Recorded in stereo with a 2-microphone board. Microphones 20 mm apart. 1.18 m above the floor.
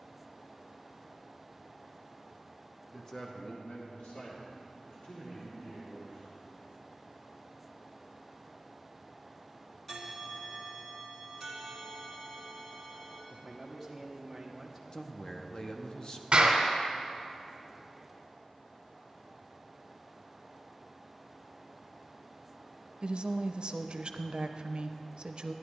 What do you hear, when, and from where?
2.9 s a man speaking: 10° left (ahead or behind), 1.3 m; by 6.2 s 85° left, 5 m
9.9 s a bell: 10° left (ahead or behind), 2.5 m
13.3 s a man speaking: centre (ahead or behind), 0.9 m
14.9 s a man speaking: 30° left (ahead or behind), 0.8 m
16.3 s a clap: 50° right (ahead or behind), 1.9 m
23.0 s a woman speaking: 50° right (ahead or behind), 0.6 m